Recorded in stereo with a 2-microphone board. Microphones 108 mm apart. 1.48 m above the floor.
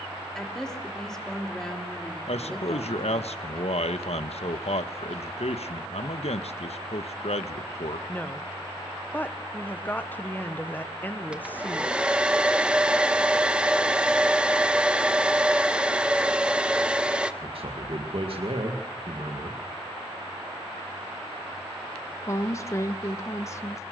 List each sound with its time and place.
0.3 s a woman speaking: 5° left (ahead or behind), 3 m
2.3 s a man speaking: 75° left (ahead or behind), 1.3 m
8.1 s a woman speaking: 15° left (ahead or behind), 1.3 m
11.3 s a hair dryer: 10° right (ahead or behind), 0.8 m
17.4 s a man speaking: 60° right (ahead or behind), 2 m
22.3 s a woman speaking: 30° left (ahead or behind), 1.2 m